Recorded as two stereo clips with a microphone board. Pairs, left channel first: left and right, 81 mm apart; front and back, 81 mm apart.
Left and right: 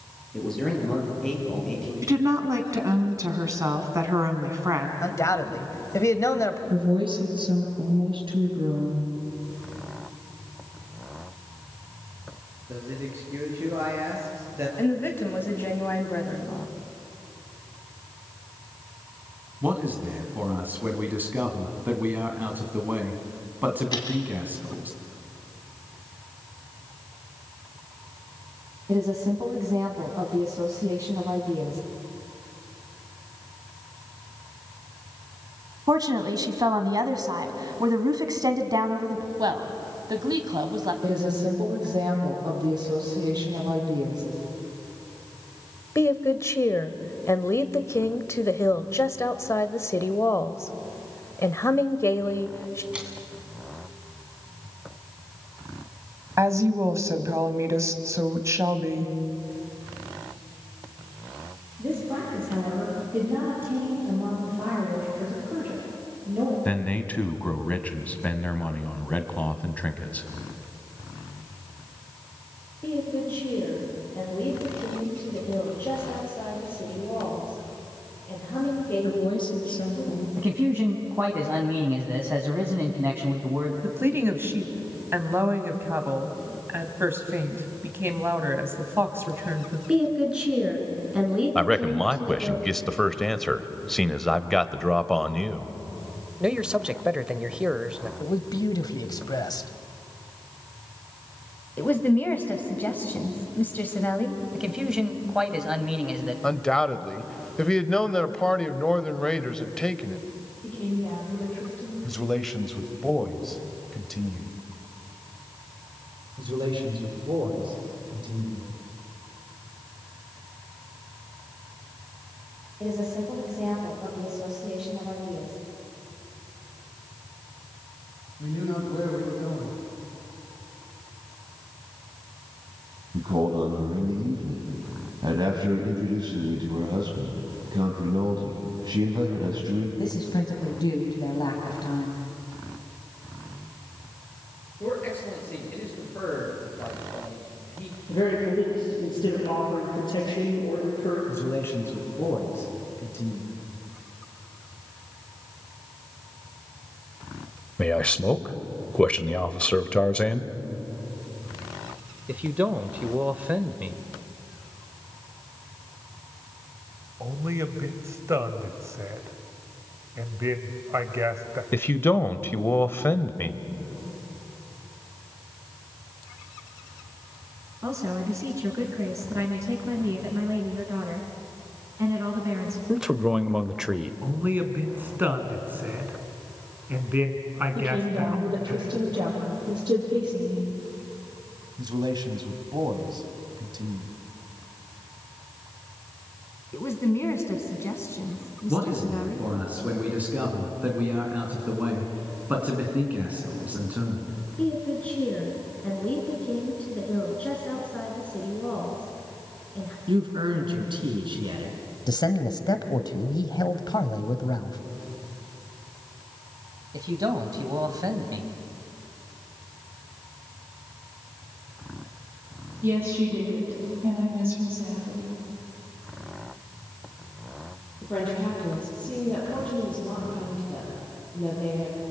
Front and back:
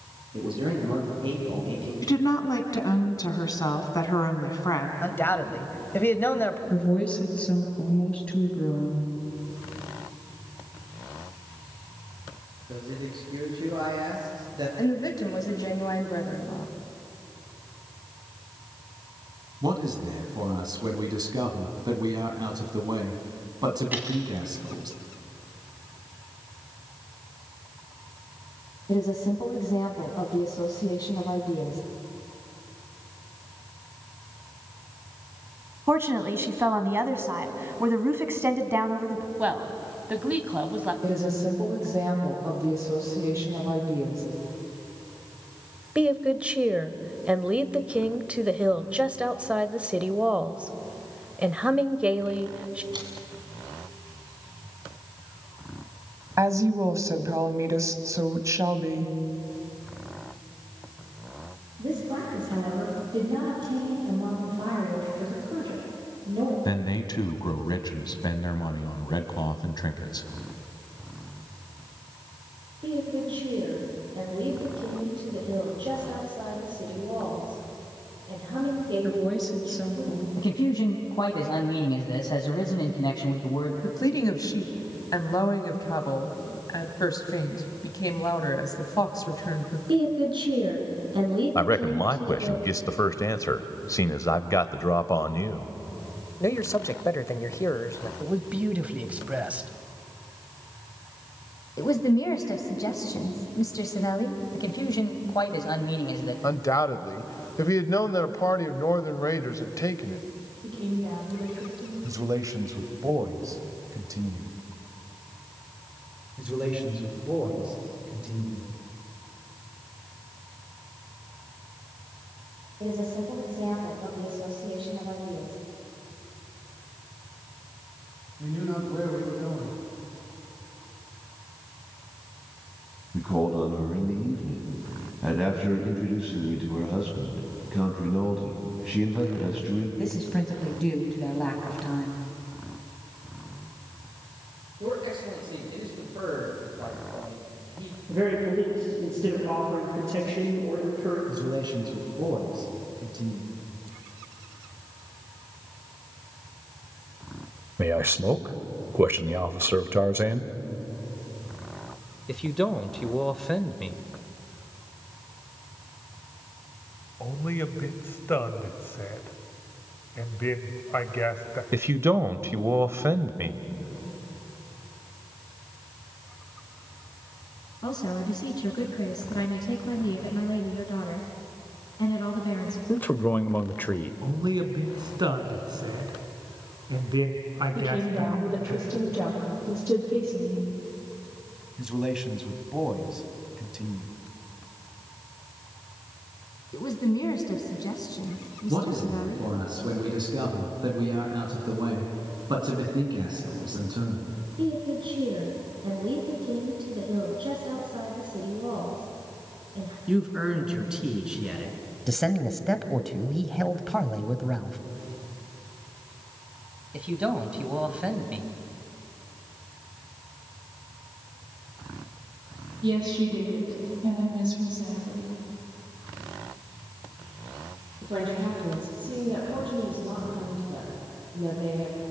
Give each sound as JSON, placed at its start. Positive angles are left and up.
{"t": 0.3, "sound": "a man speaking", "azimuth_deg": 175, "distance_m": 7.5}
{"t": 2.0, "sound": "a woman speaking", "azimuth_deg": -40, "distance_m": 3.0}
{"t": 5.0, "sound": "a man speaking", "azimuth_deg": 55, "distance_m": 1.6}
{"t": 6.7, "sound": "a woman speaking", "azimuth_deg": -75, "distance_m": 5.0}
{"t": 12.7, "sound": "a man speaking", "azimuth_deg": -145, "distance_m": 6.5}
{"t": 14.8, "sound": "a woman speaking", "azimuth_deg": 30, "distance_m": 2.5}
{"t": 19.6, "sound": "a man speaking", "azimuth_deg": -155, "distance_m": 2.5}
{"t": 23.9, "sound": "a man speaking", "azimuth_deg": 115, "distance_m": 2.0}
{"t": 28.9, "sound": "a woman speaking", "azimuth_deg": -40, "distance_m": 2.5}
{"t": 35.9, "sound": "a woman speaking", "azimuth_deg": -120, "distance_m": 2.0}
{"t": 39.4, "sound": "a woman speaking", "azimuth_deg": -115, "distance_m": 2.5}
{"t": 41.0, "sound": "a woman speaking", "azimuth_deg": -125, "distance_m": 7.5}
{"t": 46.0, "sound": "a woman speaking", "azimuth_deg": 115, "distance_m": 1.1}
{"t": 52.9, "sound": "a man speaking", "azimuth_deg": -165, "distance_m": 2.5}
{"t": 56.4, "sound": "a woman speaking", "azimuth_deg": -135, "distance_m": 1.6}
{"t": 61.8, "sound": "a woman speaking", "azimuth_deg": -155, "distance_m": 8.5}
{"t": 66.7, "sound": "a man speaking", "azimuth_deg": 20, "distance_m": 1.9}
{"t": 72.8, "sound": "a woman speaking", "azimuth_deg": 155, "distance_m": 10.0}
{"t": 79.0, "sound": "a woman speaking", "azimuth_deg": 90, "distance_m": 5.0}
{"t": 80.4, "sound": "a man speaking", "azimuth_deg": -25, "distance_m": 2.0}
{"t": 83.8, "sound": "a woman speaking", "azimuth_deg": -30, "distance_m": 2.5}
{"t": 89.9, "sound": "a woman speaking", "azimuth_deg": -165, "distance_m": 5.0}
{"t": 91.5, "sound": "a man speaking", "azimuth_deg": 5, "distance_m": 1.1}
{"t": 96.4, "sound": "a man speaking", "azimuth_deg": -15, "distance_m": 1.0}
{"t": 98.2, "sound": "a man speaking", "azimuth_deg": 110, "distance_m": 1.4}
{"t": 101.8, "sound": "a woman speaking", "azimuth_deg": 30, "distance_m": 1.8}
{"t": 104.5, "sound": "a man speaking", "azimuth_deg": -10, "distance_m": 2.0}
{"t": 106.4, "sound": "a man speaking", "azimuth_deg": 15, "distance_m": 1.1}
{"t": 110.6, "sound": "a woman speaking", "azimuth_deg": 160, "distance_m": 9.5}
{"t": 112.0, "sound": "a man speaking", "azimuth_deg": 180, "distance_m": 1.9}
{"t": 116.4, "sound": "a man speaking", "azimuth_deg": -105, "distance_m": 7.0}
{"t": 122.8, "sound": "a woman speaking", "azimuth_deg": -170, "distance_m": 9.5}
{"t": 128.4, "sound": "a man speaking", "azimuth_deg": 105, "distance_m": 9.5}
{"t": 133.1, "sound": "a man speaking", "azimuth_deg": -100, "distance_m": 2.5}
{"t": 140.0, "sound": "a woman speaking", "azimuth_deg": 85, "distance_m": 2.5}
{"t": 144.8, "sound": "a man speaking", "azimuth_deg": 160, "distance_m": 8.0}
{"t": 148.1, "sound": "a man speaking", "azimuth_deg": 125, "distance_m": 6.5}
{"t": 151.3, "sound": "a man speaking", "azimuth_deg": 150, "distance_m": 4.5}
{"t": 157.8, "sound": "a man speaking", "azimuth_deg": 155, "distance_m": 1.1}
{"t": 162.3, "sound": "a man speaking", "azimuth_deg": -80, "distance_m": 0.8}
{"t": 167.2, "sound": "a man speaking", "azimuth_deg": -50, "distance_m": 1.4}
{"t": 171.7, "sound": "a man speaking", "azimuth_deg": 140, "distance_m": 1.1}
{"t": 177.8, "sound": "a woman speaking", "azimuth_deg": -35, "distance_m": 4.0}
{"t": 182.9, "sound": "a man speaking", "azimuth_deg": -15, "distance_m": 0.9}
{"t": 184.2, "sound": "a man speaking", "azimuth_deg": -155, "distance_m": 3.0}
{"t": 187.8, "sound": "a woman speaking", "azimuth_deg": -120, "distance_m": 7.0}
{"t": 191.8, "sound": "a man speaking", "azimuth_deg": -100, "distance_m": 2.5}
{"t": 196.7, "sound": "a woman speaking", "azimuth_deg": 35, "distance_m": 3.0}
{"t": 198.7, "sound": "a man speaking", "azimuth_deg": -160, "distance_m": 4.0}
{"t": 204.6, "sound": "a woman speaking", "azimuth_deg": 165, "distance_m": 4.0}
{"t": 210.1, "sound": "a man speaking", "azimuth_deg": -100, "distance_m": 4.0}
{"t": 212.1, "sound": "a man speaking", "azimuth_deg": 85, "distance_m": 1.4}
{"t": 216.9, "sound": "a man speaking", "azimuth_deg": -110, "distance_m": 2.5}
{"t": 222.8, "sound": "a woman speaking", "azimuth_deg": -150, "distance_m": 10.0}
{"t": 228.0, "sound": "a woman speaking", "azimuth_deg": 165, "distance_m": 8.0}